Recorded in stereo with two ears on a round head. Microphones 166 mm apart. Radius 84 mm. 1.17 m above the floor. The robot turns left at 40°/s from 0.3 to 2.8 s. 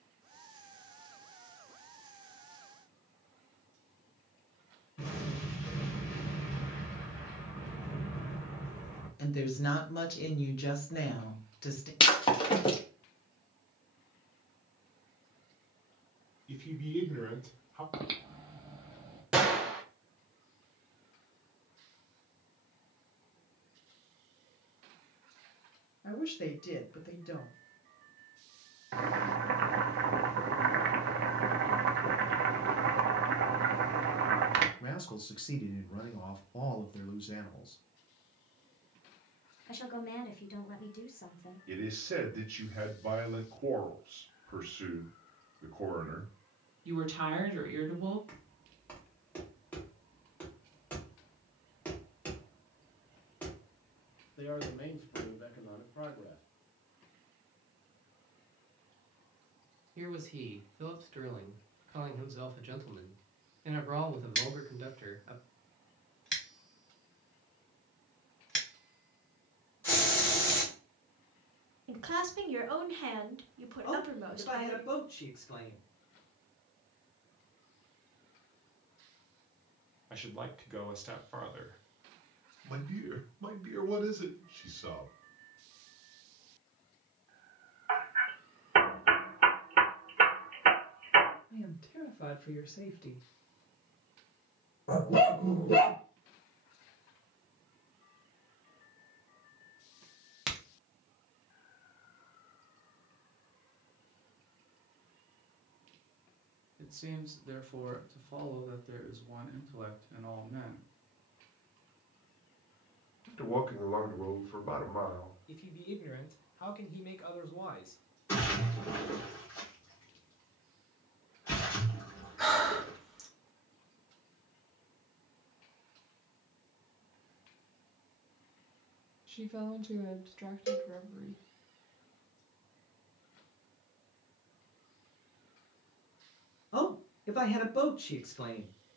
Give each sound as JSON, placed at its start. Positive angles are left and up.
{"t": 5.0, "sound": "an explosion", "side_deg": 60, "distance_m": 1.5}
{"t": 9.2, "sound": "a woman speaking", "side_deg": 55, "distance_m": 0.8}
{"t": 12.0, "sound": "breaking glass", "side_deg": 25, "distance_m": 0.6}
{"t": 16.5, "sound": "a man speaking", "side_deg": 0, "distance_m": 1.5}
{"t": 17.9, "sound": "breathing", "side_deg": -20, "distance_m": 0.6}
{"t": 19.3, "sound": "a gunshot", "side_deg": -5, "distance_m": 0.5}
{"t": 26.0, "sound": "a woman speaking", "side_deg": 50, "distance_m": 0.7}
{"t": 28.9, "sound": "boiling", "side_deg": -60, "distance_m": 0.6}
{"t": 34.8, "sound": "a man speaking", "side_deg": 25, "distance_m": 0.6}
{"t": 39.7, "sound": "a woman speaking", "side_deg": 50, "distance_m": 0.8}
{"t": 41.7, "sound": "a man speaking", "side_deg": -55, "distance_m": 0.9}
{"t": 46.9, "sound": "a woman speaking", "side_deg": -80, "distance_m": 1.3}
{"t": 48.3, "sound": "knocking", "side_deg": 10, "distance_m": 0.9}
{"t": 54.4, "sound": "a man speaking", "side_deg": 70, "distance_m": 0.9}
{"t": 60.0, "sound": "a man speaking", "side_deg": -40, "distance_m": 0.8}
{"t": 64.3, "sound": "scissors", "side_deg": 5, "distance_m": 1.4}
{"t": 69.8, "sound": "a hiss", "side_deg": 10, "distance_m": 1.2}
{"t": 71.9, "sound": "a woman speaking", "side_deg": -80, "distance_m": 0.9}
{"t": 73.8, "sound": "a man speaking", "side_deg": 50, "distance_m": 0.8}
{"t": 80.1, "sound": "a man speaking", "side_deg": -5, "distance_m": 0.7}
{"t": 82.6, "sound": "a man speaking", "side_deg": -85, "distance_m": 1.1}
{"t": 87.9, "sound": "hammering", "side_deg": -40, "distance_m": 1.0}
{"t": 91.5, "sound": "a woman speaking", "side_deg": 45, "distance_m": 0.7}
{"t": 94.9, "sound": "a dog barking", "side_deg": 55, "distance_m": 1.1}
{"t": 100.5, "sound": "a crack", "side_deg": 0, "distance_m": 0.7}
{"t": 106.8, "sound": "a man speaking", "side_deg": -45, "distance_m": 0.9}
{"t": 113.3, "sound": "a man speaking", "side_deg": 30, "distance_m": 0.9}
{"t": 115.5, "sound": "a man speaking", "side_deg": 45, "distance_m": 0.6}
{"t": 118.3, "sound": "a splash", "side_deg": 10, "distance_m": 1.1}
{"t": 122.4, "sound": "breathing", "side_deg": 0, "distance_m": 1.0}
{"t": 129.3, "sound": "a woman speaking", "side_deg": -5, "distance_m": 0.6}
{"t": 130.7, "sound": "a cowbell", "side_deg": 60, "distance_m": 0.7}
{"t": 136.7, "sound": "a man speaking", "side_deg": 45, "distance_m": 0.6}